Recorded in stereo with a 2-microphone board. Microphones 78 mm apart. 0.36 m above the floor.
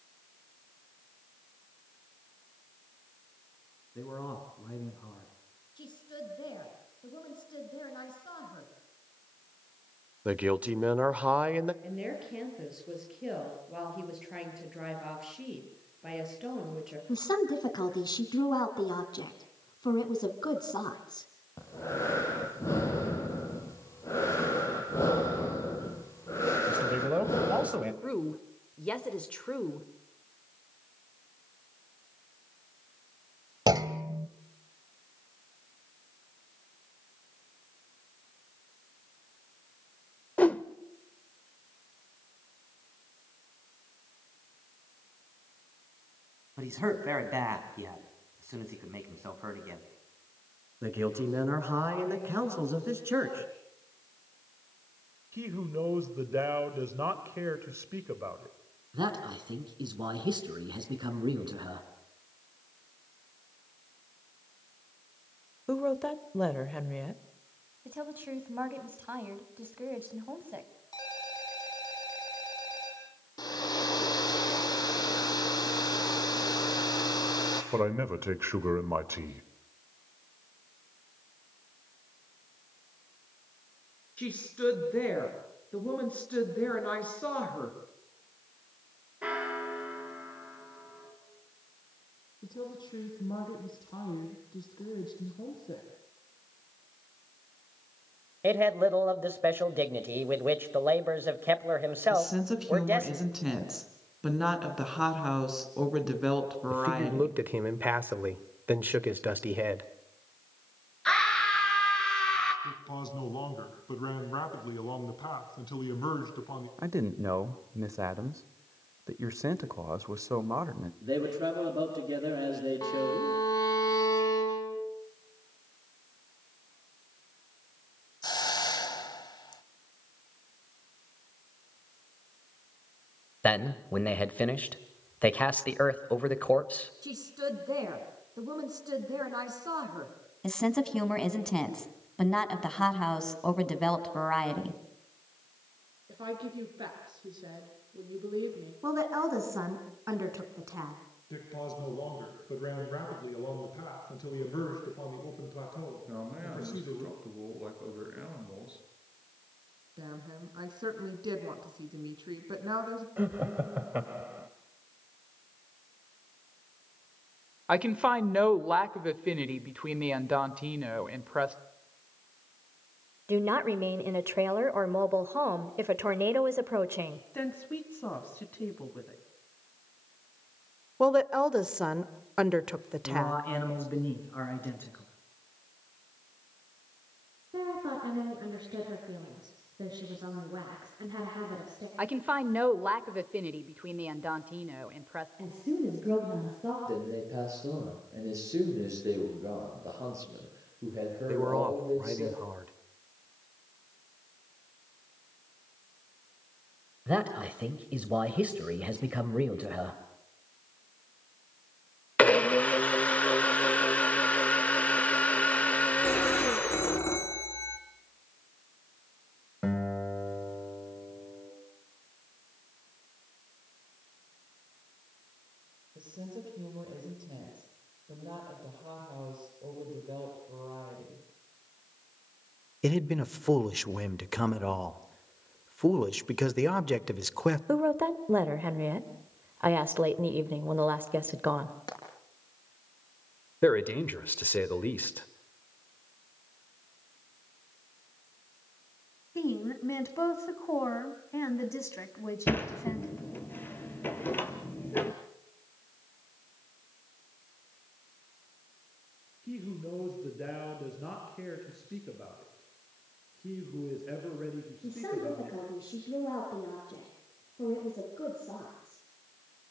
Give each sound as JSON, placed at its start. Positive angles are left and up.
{"t": 4.0, "sound": "a man speaking", "side_deg": 30, "distance_m": 4.0}
{"t": 5.8, "sound": "a woman speaking", "side_deg": 75, "distance_m": 5.5}
{"t": 10.2, "sound": "a man speaking", "side_deg": -20, "distance_m": 0.8}
{"t": 11.8, "sound": "a woman speaking", "side_deg": -5, "distance_m": 9.0}
{"t": 17.1, "sound": "a woman speaking", "side_deg": 65, "distance_m": 3.0}
{"t": 21.6, "sound": "breathing", "side_deg": 40, "distance_m": 6.0}
{"t": 26.7, "sound": "a man speaking", "side_deg": -15, "distance_m": 2.0}
{"t": 28.0, "sound": "a woman speaking", "side_deg": 15, "distance_m": 1.5}
{"t": 33.7, "sound": "a clunk", "side_deg": -60, "distance_m": 1.2}
{"t": 40.4, "sound": "a whoosh", "side_deg": 20, "distance_m": 1.0}
{"t": 46.6, "sound": "a man speaking", "side_deg": -35, "distance_m": 4.0}
{"t": 50.8, "sound": "a man speaking", "side_deg": -35, "distance_m": 5.0}
{"t": 55.3, "sound": "a man speaking", "side_deg": -35, "distance_m": 1.7}
{"t": 58.9, "sound": "a man speaking", "side_deg": -75, "distance_m": 4.0}
{"t": 65.7, "sound": "a woman speaking", "side_deg": 5, "distance_m": 1.2}
{"t": 67.8, "sound": "a woman speaking", "side_deg": -25, "distance_m": 3.0}
{"t": 70.9, "sound": "a ringtone", "side_deg": 55, "distance_m": 9.0}
{"t": 73.4, "sound": "a hair dryer", "side_deg": 60, "distance_m": 2.5}
{"t": 77.7, "sound": "a man speaking", "side_deg": -35, "distance_m": 1.4}
{"t": 84.2, "sound": "a woman speaking", "side_deg": 20, "distance_m": 6.0}
{"t": 89.2, "sound": "a bell", "side_deg": -15, "distance_m": 4.0}
{"t": 92.4, "sound": "a woman speaking", "side_deg": 70, "distance_m": 5.0}
{"t": 98.4, "sound": "a man speaking", "side_deg": -30, "distance_m": 1.7}
{"t": 102.1, "sound": "a woman speaking", "side_deg": -5, "distance_m": 4.0}
{"t": 106.7, "sound": "a man speaking", "side_deg": -25, "distance_m": 1.1}
{"t": 111.0, "sound": "a scream", "side_deg": 10, "distance_m": 6.0}
{"t": 112.6, "sound": "a man speaking", "side_deg": 70, "distance_m": 4.0}
{"t": 116.8, "sound": "a man speaking", "side_deg": -45, "distance_m": 1.1}
{"t": 121.0, "sound": "a man speaking", "side_deg": -60, "distance_m": 6.5}
{"t": 122.8, "sound": "a violin", "side_deg": 50, "distance_m": 3.0}
{"t": 128.2, "sound": "a hiss", "side_deg": 65, "distance_m": 0.9}
{"t": 133.4, "sound": "a man speaking", "side_deg": 20, "distance_m": 1.3}
{"t": 137.0, "sound": "a woman speaking", "side_deg": -55, "distance_m": 5.0}
{"t": 140.4, "sound": "a woman speaking", "side_deg": 5, "distance_m": 3.0}
{"t": 146.1, "sound": "a woman speaking", "side_deg": -75, "distance_m": 7.0}
{"t": 148.8, "sound": "a woman speaking", "side_deg": -40, "distance_m": 4.5}
{"t": 151.3, "sound": "a man speaking", "side_deg": 60, "distance_m": 6.5}
{"t": 156.1, "sound": "a man speaking", "side_deg": -15, "distance_m": 6.5}
{"t": 160.0, "sound": "a woman speaking", "side_deg": -75, "distance_m": 4.0}
{"t": 163.2, "sound": "laughter", "side_deg": -25, "distance_m": 1.3}
{"t": 167.7, "sound": "a woman speaking", "side_deg": -15, "distance_m": 0.9}
{"t": 173.3, "sound": "a woman speaking", "side_deg": -35, "distance_m": 1.4}
{"t": 177.3, "sound": "a woman speaking", "side_deg": 20, "distance_m": 3.0}
{"t": 181.0, "sound": "a woman speaking", "side_deg": -10, "distance_m": 0.8}
{"t": 183.0, "sound": "a man speaking", "side_deg": 30, "distance_m": 5.5}
{"t": 187.5, "sound": "a woman speaking", "side_deg": -65, "distance_m": 7.0}
{"t": 192.0, "sound": "a woman speaking", "side_deg": -20, "distance_m": 0.9}
{"t": 195.4, "sound": "a woman speaking", "side_deg": -20, "distance_m": 7.0}
{"t": 196.9, "sound": "a man speaking", "side_deg": -40, "distance_m": 9.5}
{"t": 201.3, "sound": "a man speaking", "side_deg": -30, "distance_m": 1.5}
{"t": 207.1, "sound": "a man speaking", "side_deg": -15, "distance_m": 1.9}
{"t": 212.2, "sound": "a blender", "side_deg": 20, "distance_m": 0.5}
{"t": 216.0, "sound": "a phone ringing", "side_deg": 35, "distance_m": 2.0}
{"t": 219.6, "sound": "a guitar", "side_deg": 5, "distance_m": 6.0}
{"t": 225.9, "sound": "a woman speaking", "side_deg": -80, "distance_m": 9.5}
{"t": 232.8, "sound": "a man speaking", "side_deg": 0, "distance_m": 0.9}
{"t": 237.7, "sound": "a woman speaking", "side_deg": -25, "distance_m": 1.5}
{"t": 241.9, "sound": "frying", "side_deg": 65, "distance_m": 6.5}
{"t": 243.6, "sound": "a man speaking", "side_deg": 25, "distance_m": 1.3}
{"t": 249.3, "sound": "a woman speaking", "side_deg": 40, "distance_m": 3.0}
{"t": 252.5, "sound": "a sliding door", "side_deg": 25, "distance_m": 2.0}
{"t": 259.4, "sound": "a man speaking", "side_deg": 5, "distance_m": 5.5}
{"t": 264.8, "sound": "a woman speaking", "side_deg": 40, "distance_m": 8.5}